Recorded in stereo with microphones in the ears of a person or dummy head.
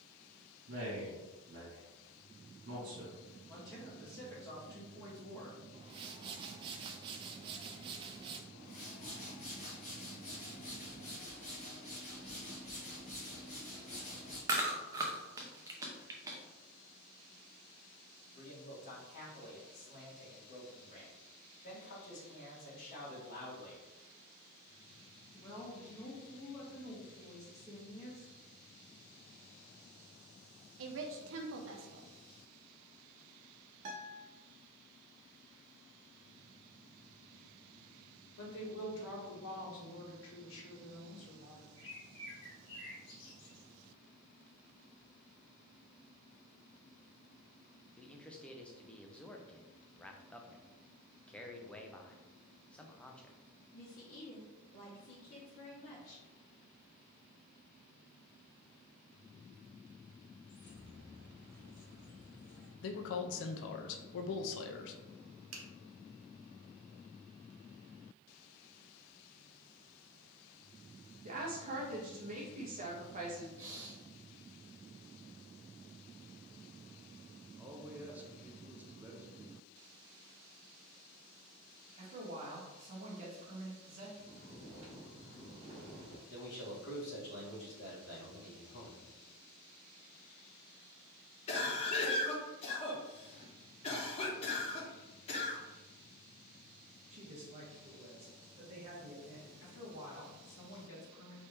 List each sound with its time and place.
0.7 s a man speaking: 65° right (ahead or behind), 1.5 m
3.5 s a man speaking: 15° left (ahead or behind), 1.5 m
5.7 s a whoosh: 30° right (ahead or behind), 0.5 m
8.5 s a whoosh: 35° left (ahead or behind), 1.9 m
14.5 s chewing: 20° right (ahead or behind), 0.7 m
18.4 s a man speaking: 55° left (ahead or behind), 2 m
25.3 s a woman speaking: 15° left (ahead or behind), 1.5 m
30.8 s a woman speaking: 65° right (ahead or behind), 0.6 m
33.9 s a guitar: 35° right (ahead or behind), 0.8 m
38.4 s a woman speaking: 70° left (ahead or behind), 1.5 m
41.8 s a bird: 70° left (ahead or behind), 1.3 m
48.0 s a man speaking: 5° left (ahead or behind), 0.6 m
53.7 s a woman speaking: 50° left (ahead or behind), 1.2 m
60.5 s keys jangling: 40° left (ahead or behind), 2 m
62.8 s a man speaking: 70° left (ahead or behind), 0.5 m
65.5 s a finger snap: 80° right, 1.2 m
71.2 s a woman speaking: 45° right (ahead or behind), 1.0 m
73.6 s breathing: 15° right (ahead or behind), 1.2 m
77.6 s a man speaking: 10° right (ahead or behind), 0.6 m
82.0 s a man speaking: 40° right (ahead or behind), 1.3 m
84.2 s snoring: 35° right (ahead or behind), 1.3 m
86.3 s a man speaking: 65° left (ahead or behind), 1.7 m
91.5 s a cough: 35° left (ahead or behind), 1.3 m
97.1 s a man speaking: 30° right (ahead or behind), 1.7 m
99.6 s a man speaking: 65° left (ahead or behind), 1.5 m